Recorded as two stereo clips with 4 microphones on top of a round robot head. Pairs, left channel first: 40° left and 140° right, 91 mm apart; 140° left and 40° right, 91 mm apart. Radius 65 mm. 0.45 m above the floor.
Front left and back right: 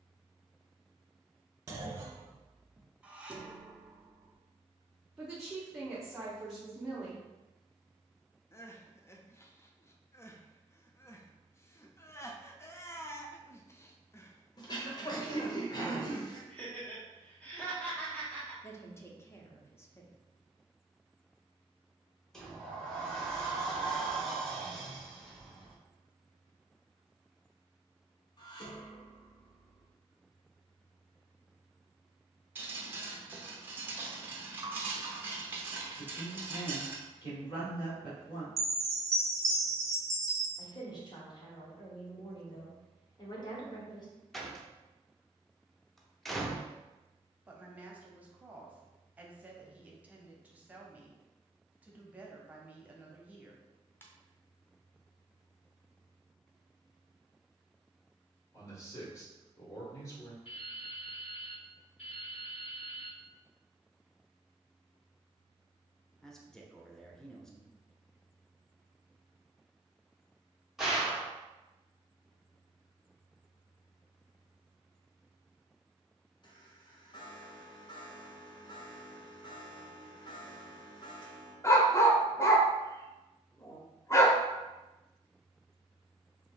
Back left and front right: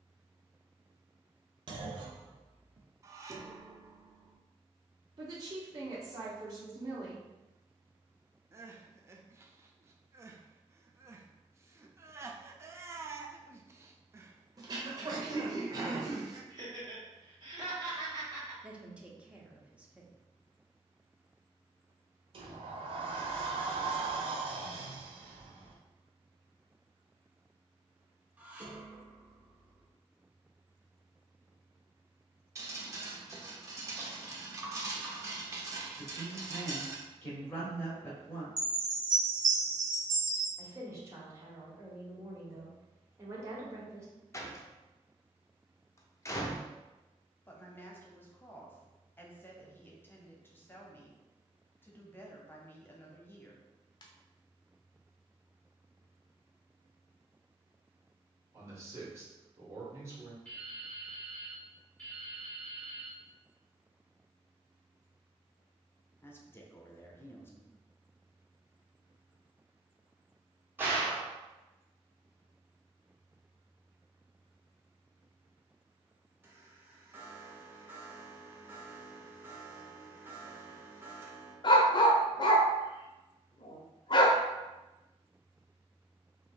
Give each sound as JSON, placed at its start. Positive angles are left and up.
{"t": 1.7, "sound": "a clunk", "azimuth_deg": -80, "distance_m": 0.8}
{"t": 3.0, "sound": "dishes clattering", "azimuth_deg": -70, "distance_m": 0.6}
{"t": 5.2, "sound": "a woman speaking", "azimuth_deg": -55, "distance_m": 1.0}
{"t": 8.5, "sound": "crying", "azimuth_deg": 0, "distance_m": 0.5}
{"t": 14.6, "sound": "throat clearing", "azimuth_deg": 0, "distance_m": 1.0}
{"t": 16.5, "sound": "laughter", "azimuth_deg": -30, "distance_m": 1.9}
{"t": 18.6, "sound": "a woman speaking", "azimuth_deg": 20, "distance_m": 0.8}
{"t": 22.3, "sound": "a sliding door", "azimuth_deg": -45, "distance_m": 1.0}
{"t": 28.4, "sound": "dishes clattering", "azimuth_deg": 25, "distance_m": 1.0}
{"t": 32.5, "sound": "dripping", "azimuth_deg": -80, "distance_m": 1.1}
{"t": 36.0, "sound": "a man speaking", "azimuth_deg": 75, "distance_m": 1.8}
{"t": 38.6, "sound": "a chime", "azimuth_deg": -85, "distance_m": 1.1}
{"t": 40.6, "sound": "a woman speaking", "azimuth_deg": 10, "distance_m": 1.5}
{"t": 44.3, "sound": "a door slam", "azimuth_deg": 130, "distance_m": 0.6}
{"t": 47.5, "sound": "a woman speaking", "azimuth_deg": 170, "distance_m": 0.9}
{"t": 54.0, "sound": "a ringtone", "azimuth_deg": 105, "distance_m": 0.8}
{"t": 58.5, "sound": "a man speaking", "azimuth_deg": 5, "distance_m": 1.8}
{"t": 60.5, "sound": "dripping", "azimuth_deg": 60, "distance_m": 1.5}
{"t": 66.2, "sound": "a man speaking", "azimuth_deg": 120, "distance_m": 0.8}
{"t": 70.8, "sound": "a gunshot", "azimuth_deg": -60, "distance_m": 1.5}
{"t": 76.4, "sound": "a chime", "azimuth_deg": 20, "distance_m": 1.1}
{"t": 81.6, "sound": "a dog barking", "azimuth_deg": 100, "distance_m": 0.6}